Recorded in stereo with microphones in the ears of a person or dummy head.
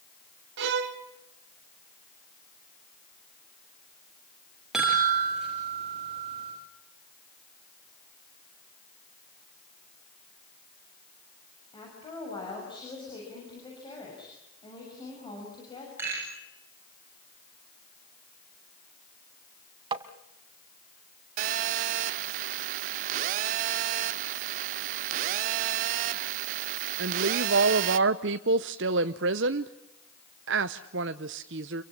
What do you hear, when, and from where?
0.6 s a violin: 70° right (ahead or behind), 1.6 m
4.7 s a chime: 5° right (ahead or behind), 9.5 m
11.7 s a woman speaking: 25° left (ahead or behind), 7.5 m
16.0 s a rattle: 15° right (ahead or behind), 8.5 m
19.9 s tapping: 35° right (ahead or behind), 1.6 m
21.4 s a phone buzzing: 50° right (ahead or behind), 1.0 m
27.0 s a woman speaking: 60° right (ahead or behind), 0.8 m